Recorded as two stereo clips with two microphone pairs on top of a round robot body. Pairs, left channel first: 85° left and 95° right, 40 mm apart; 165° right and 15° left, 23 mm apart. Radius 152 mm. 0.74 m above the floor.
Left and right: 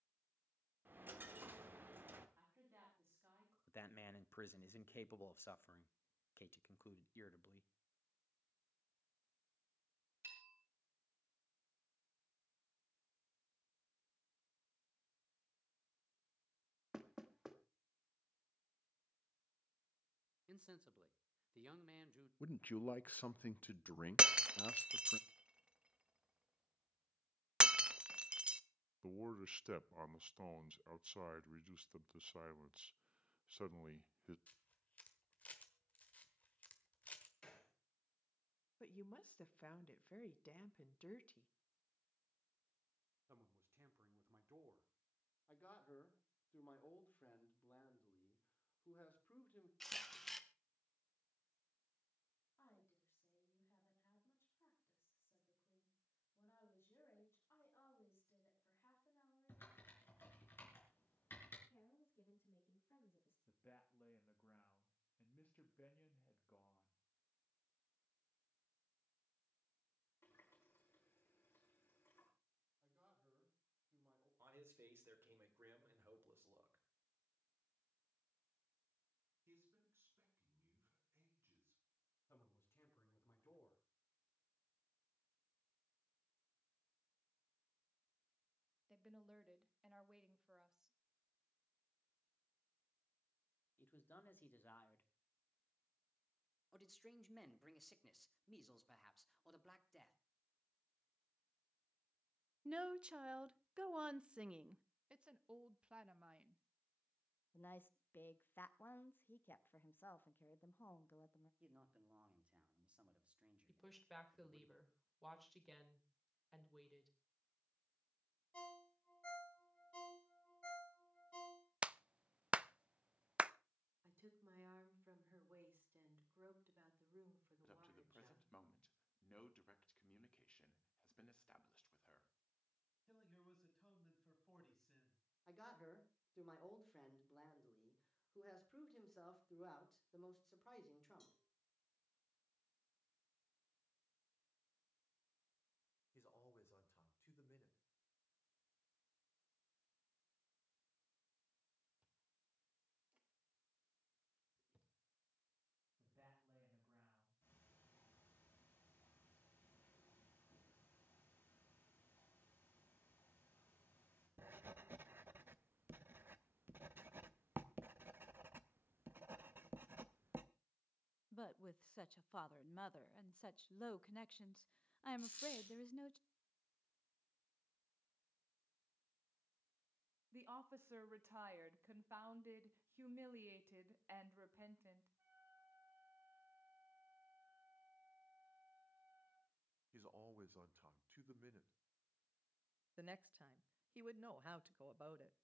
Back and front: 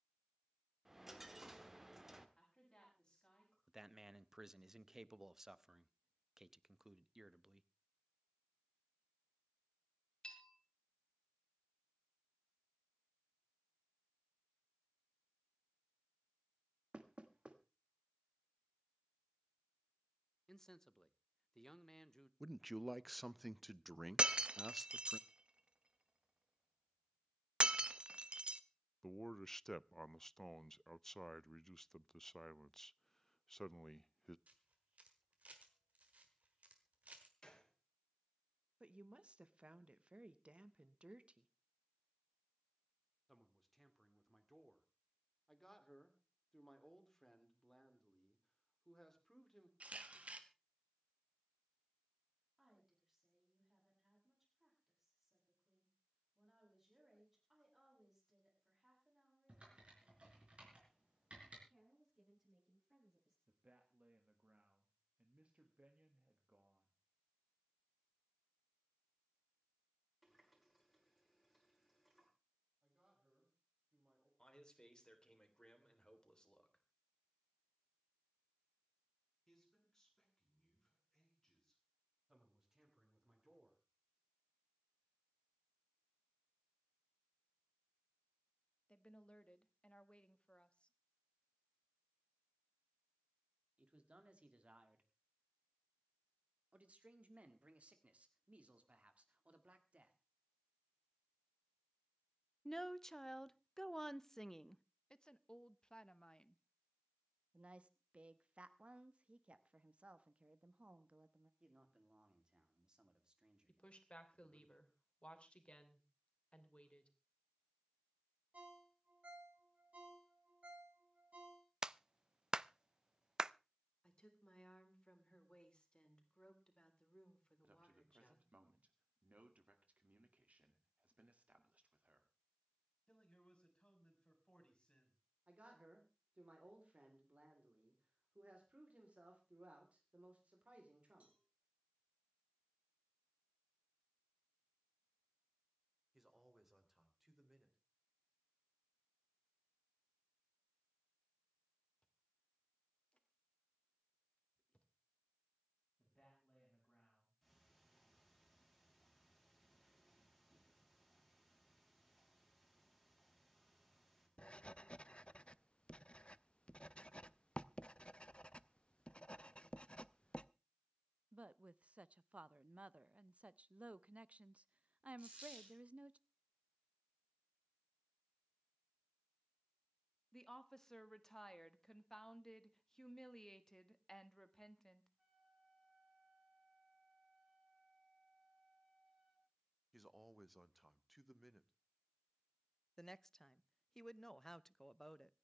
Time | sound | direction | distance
0.8 | a dropped coin | 60° right | 1.2 m
2.4 | a woman speaking | 115° right | 7 m
3.7 | a man speaking | 90° left | 0.7 m
10.2 | a bell | 115° right | 5.5 m
16.9 | knocking | 20° right | 1.6 m
20.5 | a man speaking | 145° right | 1.1 m
22.4 | a man speaking | 120° left | 0.6 m
24.2 | breaking glass | 30° right | 0.7 m
29.0 | a man speaking | 145° right | 0.6 m
34.5 | a camera shutter | 30° left | 1.5 m
37.4 | a gunshot | 150° left | 3.5 m
38.8 | a woman speaking | 40° left | 1.2 m
43.3 | a man speaking | 85° right | 2 m
45.5 | a man speaking | 130° left | 3 m
49.8 | a camera shutter | straight ahead | 1.6 m
52.6 | a woman speaking | 95° left | 7.5 m
59.5 | typing on a keyboard | 50° left | 5 m
61.7 | a woman speaking | 75° left | 8 m
63.5 | a man speaking | 40° left | 1.9 m
70.2 | a running tap | 100° left | 8.5 m
72.8 | a man speaking | 45° right | 6.5 m
74.4 | a man speaking | 115° right | 3.5 m
79.5 | a man speaking | 95° right | 9.5 m
82.3 | a man speaking | 80° left | 7.5 m
88.9 | a woman speaking | 175° right | 1.7 m
93.8 | a man speaking | 45° left | 2 m
96.7 | a man speaking | 5° right | 1.9 m
102.7 | a woman speaking | 145° right | 0.9 m
105.1 | a woman speaking | 155° right | 1.1 m
107.5 | a woman speaking | 50° left | 1.0 m
111.6 | a man speaking | 40° right | 3 m
113.7 | a woman speaking | 170° left | 3 m
118.5 | a ringtone | 20° left | 2 m
121.8 | a clap | 50° right | 0.5 m
124.0 | a woman speaking | 130° right | 3.5 m
127.6 | a man speaking | 20° left | 2 m
133.1 | a man speaking | 160° left | 4 m
135.5 | a man speaking | straight ahead | 3.5 m
141.2 | a cowbell | straight ahead | 3.5 m
146.1 | a man speaking | 95° left | 2.5 m
152.0 | chewing | 150° right | 2.5 m
156.0 | a man speaking | 110° right | 8 m
157.4 | ticking | 100° left | 7.5 m
164.4 | writing | 135° right | 0.5 m
171.3 | a woman speaking | 20° left | 0.6 m
175.2 | a dropped coin | 30° left | 2.5 m
180.3 | a woman speaking | 105° right | 1.6 m
185.2 | a flute | 75° right | 8 m
189.9 | a man speaking | 90° right | 1.0 m
193.0 | a woman speaking | 125° right | 0.8 m